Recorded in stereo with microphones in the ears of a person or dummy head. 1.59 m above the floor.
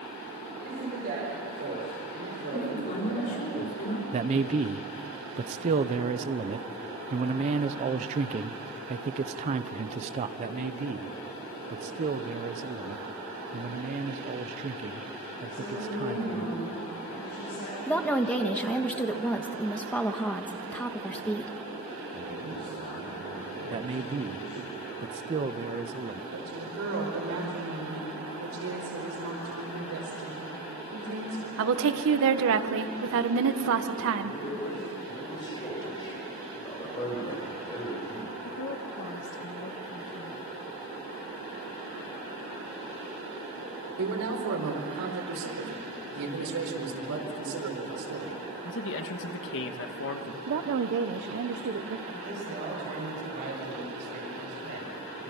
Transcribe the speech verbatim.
That may be, but still there is a limit. And when a man is always drinking, I think it's time for him to stop. That may be, but still there is a limit. And when a man is always drinking, I think it's time for him. Without knowing Danish, I understood at once that we must follow Hans at the top of our speed. That may be, but still there is a limit. I will take you there directly, without a minute's loss of time. We were now for a moment contact with sympathy. The administration was the butt of considerable hostility. Into the entrance of the cave at four o'clock. Without knowing Danish, I understood it.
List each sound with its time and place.
0.6 s a man speaking: 50° right (ahead or behind), 6 m
2.5 s a man speaking: 45° left (ahead or behind), 4.5 m
4.1 s a man speaking: 35° right (ahead or behind), 0.9 m
10.4 s a man speaking: 40° right (ahead or behind), 1.3 m
15.5 s a woman speaking: 50° left (ahead or behind), 8 m
17.9 s a woman speaking: 5° left (ahead or behind), 1.4 m
22.1 s a man speaking: 45° right (ahead or behind), 9 m
23.7 s a man speaking: 25° right (ahead or behind), 1.0 m
26.3 s a woman speaking: 75° right (ahead or behind), 5 m
31.6 s a woman speaking: 70° right (ahead or behind), 1.5 m
34.2 s a man speaking: 25° left (ahead or behind), 7.5 m
38.4 s a woman speaking: 60° left (ahead or behind), 2.5 m
44.0 s a man speaking: 85° right, 5 m
48.6 s a man speaking: 60° left (ahead or behind), 1.7 m
50.5 s a woman speaking: 55° right (ahead or behind), 1.0 m
52.1 s a man speaking: 40° right (ahead or behind), 9.5 m